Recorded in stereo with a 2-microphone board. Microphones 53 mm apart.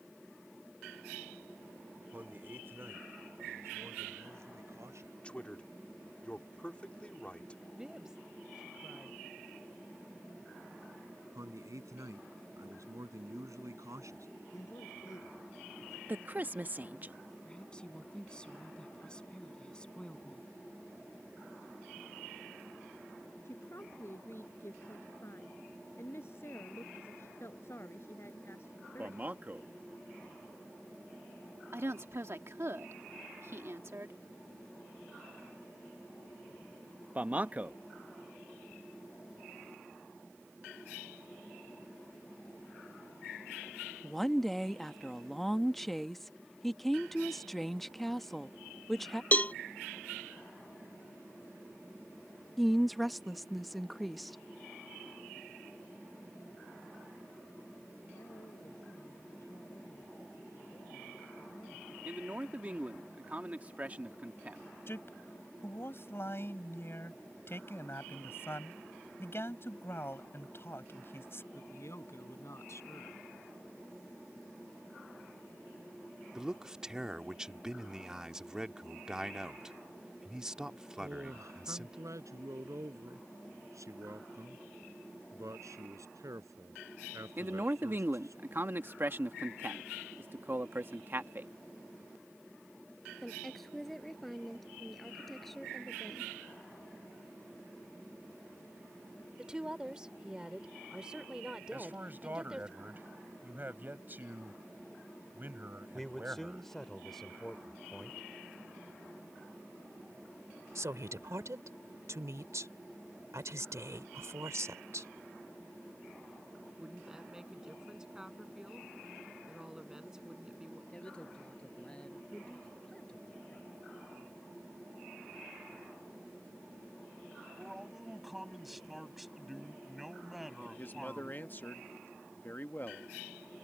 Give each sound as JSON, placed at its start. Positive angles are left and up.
{"t": 2.1, "sound": "a man speaking", "side_deg": -35}
{"t": 5.2, "sound": "a man speaking", "side_deg": 20}
{"t": 7.7, "sound": "a woman speaking", "side_deg": -15}
{"t": 11.3, "sound": "a man speaking", "side_deg": -80}
{"t": 14.5, "sound": "a man speaking", "side_deg": 80}
{"t": 16.1, "sound": "a woman speaking", "side_deg": -35}
{"t": 17.4, "sound": "a woman speaking", "side_deg": 15}
{"t": 23.4, "sound": "a woman speaking", "side_deg": 50}
{"t": 29.0, "sound": "a man speaking", "side_deg": -30}
{"t": 31.7, "sound": "a woman speaking", "side_deg": -55}
{"t": 37.1, "sound": "a man speaking", "side_deg": -25}
{"t": 44.0, "sound": "a woman speaking", "side_deg": 5}
{"t": 49.3, "sound": "a cowbell", "side_deg": 35}
{"t": 52.6, "sound": "a woman speaking", "side_deg": 0}
{"t": 58.0, "sound": "a man speaking", "side_deg": 75}
{"t": 62.0, "sound": "a man speaking", "side_deg": -25}
{"t": 64.9, "sound": "a man speaking", "side_deg": 50}
{"t": 71.5, "sound": "a man speaking", "side_deg": 60}
{"t": 76.3, "sound": "a man speaking", "side_deg": -10}
{"t": 81.0, "sound": "a man speaking", "side_deg": -80}
{"t": 87.4, "sound": "a man speaking", "side_deg": -40}
{"t": 93.2, "sound": "a woman speaking", "side_deg": 5}
{"t": 99.4, "sound": "a woman speaking", "side_deg": -15}
{"t": 101.7, "sound": "a man speaking", "side_deg": -35}
{"t": 105.9, "sound": "a man speaking", "side_deg": 5}
{"t": 110.8, "sound": "a woman speaking", "side_deg": -70}
{"t": 116.8, "sound": "a woman speaking", "side_deg": -10}
{"t": 120.9, "sound": "a man speaking", "side_deg": 20}
{"t": 127.6, "sound": "a man speaking", "side_deg": -5}
{"t": 130.6, "sound": "a man speaking", "side_deg": 40}